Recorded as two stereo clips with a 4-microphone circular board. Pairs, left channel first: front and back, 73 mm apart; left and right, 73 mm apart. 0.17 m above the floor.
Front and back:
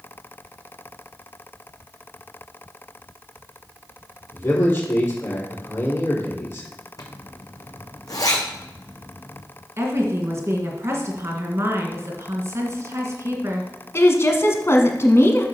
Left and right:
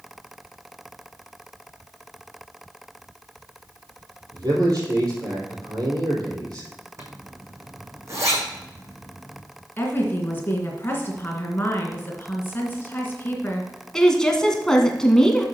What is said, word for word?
The village dates back to pioneer days. Everything was being impressed upon her mind as upon sensitized paper. It is just as pleasant to me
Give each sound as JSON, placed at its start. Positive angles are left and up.
{"t": 4.3, "sound": "a man speaking", "azimuth_deg": -60, "distance_m": 4.5}
{"t": 7.0, "sound": "a zipper", "azimuth_deg": -40, "distance_m": 2.5}
{"t": 9.8, "sound": "a woman speaking", "azimuth_deg": 140, "distance_m": 2.0}
{"t": 13.9, "sound": "a woman speaking", "azimuth_deg": 15, "distance_m": 1.4}